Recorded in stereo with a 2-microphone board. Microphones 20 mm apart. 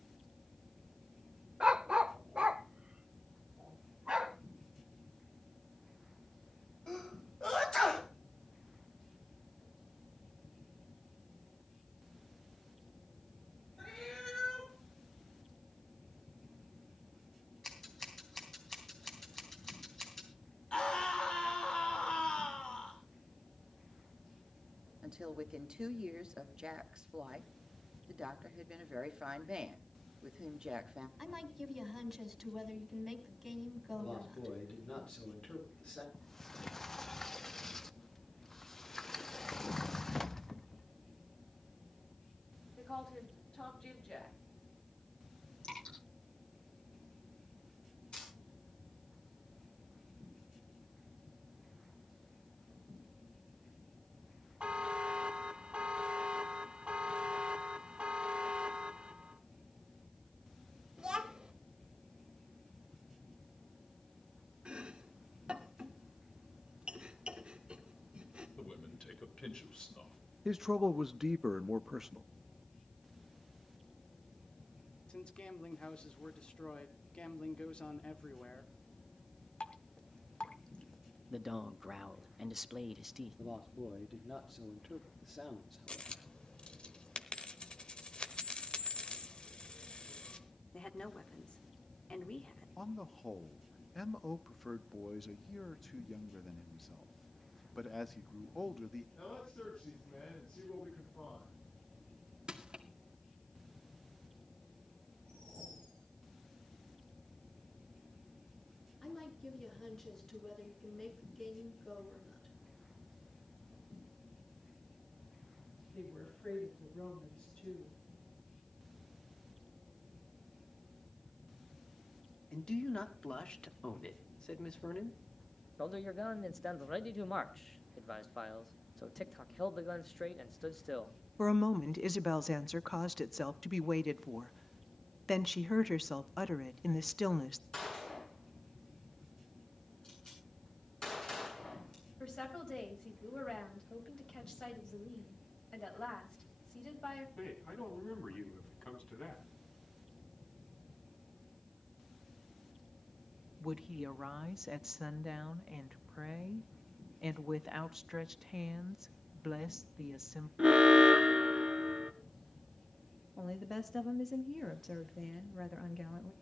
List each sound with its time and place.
1.6 s a dog barking: 50° right (ahead or behind), 0.6 m; by 4.3 s 55° right (ahead or behind), 1.6 m
6.9 s a sneeze: 40° left (ahead or behind), 4 m
13.8 s a cat meowing: 30° left (ahead or behind), 5 m
17.6 s scissors: 15° left (ahead or behind), 3.5 m
20.7 s a scream: 60° left (ahead or behind), 3 m
25.0 s a woman speaking: 40° right (ahead or behind), 1.3 m
31.2 s a woman speaking: centre (ahead or behind), 2.5 m
34.0 s a man speaking: 60° left (ahead or behind), 8.5 m
36.1 s a sliding door: 20° left (ahead or behind), 0.6 m
42.8 s a woman speaking: 40° left (ahead or behind), 5.5 m
45.6 s dripping: 70° left (ahead or behind), 6.5 m
48.1 s a camera shutter: 50° left (ahead or behind), 6.5 m
54.6 s a buzzer: 70° right (ahead or behind), 1.1 m
61.0 s a child speaking: 50° right (ahead or behind), 1.9 m
64.7 s chopping: 65° right (ahead or behind), 1.6 m
68.6 s a man speaking: 45° left (ahead or behind), 3 m
70.5 s a man speaking: 15° right (ahead or behind), 0.5 m
75.1 s a man speaking: 65° left (ahead or behind), 1.4 m
79.6 s dripping: 75° left (ahead or behind), 1.1 m
81.3 s a man speaking: 15° right (ahead or behind), 0.7 m
83.4 s a man speaking: 20° left (ahead or behind), 1.4 m
85.9 s a dropped coin: 65° left (ahead or behind), 1.0 m
90.7 s a woman speaking: 65° left (ahead or behind), 1.8 m
92.8 s a man speaking: 10° left (ahead or behind), 0.7 m
99.2 s a man speaking: 80° left, 7 m
102.5 s crushing: 50° right (ahead or behind), 1.8 m
105.2 s a whoosh: 65° left (ahead or behind), 5.5 m
109.0 s a woman speaking: 20° left (ahead or behind), 7.5 m
115.9 s a woman speaking: 75° left (ahead or behind), 4.5 m
122.5 s a man speaking: 55° left (ahead or behind), 1.5 m
125.8 s a man speaking: 10° left (ahead or behind), 0.8 m
131.4 s a woman speaking: 10° left (ahead or behind), 0.7 m
137.7 s a gunshot: 45° left (ahead or behind), 9 m
142.2 s a woman speaking: 40° left (ahead or behind), 4.5 m
147.4 s a man speaking: 75° left (ahead or behind), 5.5 m
153.6 s a woman speaking: 20° right (ahead or behind), 0.7 m
160.6 s an alarm: 55° right (ahead or behind), 1.0 m
163.4 s a woman speaking: 15° left (ahead or behind), 1.1 m